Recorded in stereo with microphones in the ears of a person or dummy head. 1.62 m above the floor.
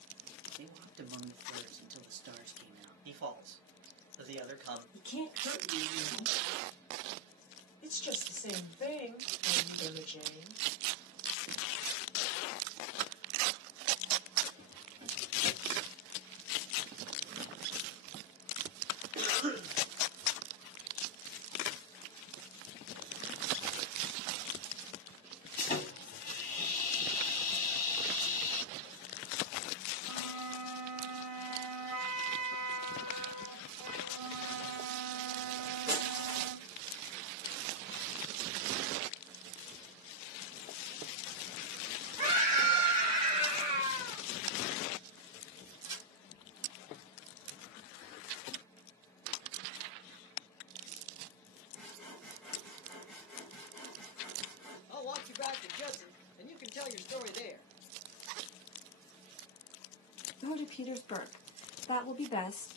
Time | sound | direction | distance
0.6 | a man speaking | 50° right (ahead or behind) | 0.7 m
3.0 | a man speaking | 80° right | 1.0 m
4.9 | a woman speaking | 55° left (ahead or behind) | 1.0 m
7.8 | a woman speaking | 40° left (ahead or behind) | 1.2 m
14.6 | a drawer | 20° right (ahead or behind) | 1.8 m
19.1 | a cough | 40° right (ahead or behind) | 1.8 m
25.6 | sawing | 40° left (ahead or behind) | 0.9 m
30.0 | a flute | 55° right (ahead or behind) | 1.1 m
35.9 | breaking glass | 10° right (ahead or behind) | 1.4 m
42.2 | a scream | 30° right (ahead or behind) | 1.8 m
45.8 | a crack | 25° right (ahead or behind) | 1.9 m
51.7 | sawing | 5° left (ahead or behind) | 1.3 m
54.9 | a man speaking | 40° left (ahead or behind) | 0.6 m
60.4 | a woman speaking | 35° left (ahead or behind) | 0.6 m